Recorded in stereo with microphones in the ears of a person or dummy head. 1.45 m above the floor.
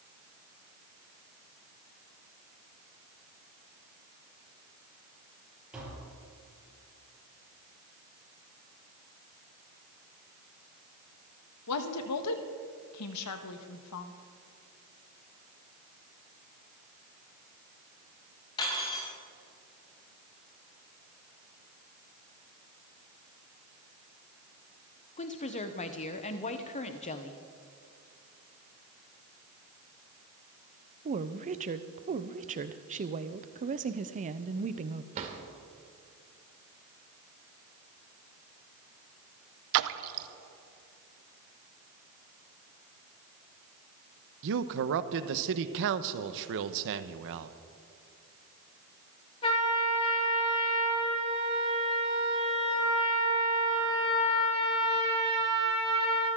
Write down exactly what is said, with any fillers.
Wasn't it molded? Came sharply from Fong. Quince preserve, my dear, and white currant jelly. Poor Richard, poor Richard, she wailed, caressing his hand and weeping over. You corrupted the city council, shrilled Samuel.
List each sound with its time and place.
5.7 s tapping: 10° right (ahead or behind), 7.5 m
11.7 s a woman speaking: 75° left (ahead or behind), 1.4 m
18.6 s cutlery clinking: 25° left (ahead or behind), 6 m
25.2 s a woman speaking: 30° left (ahead or behind), 1.0 m
31.1 s a woman speaking: 35° right (ahead or behind), 0.8 m
35.1 s a drawer: 40° right (ahead or behind), 2 m
39.7 s a splash: 70° right (ahead or behind), 0.7 m
44.4 s a man speaking: 70° right (ahead or behind), 1.0 m
49.4 s a trumpet: 25° left (ahead or behind), 4 m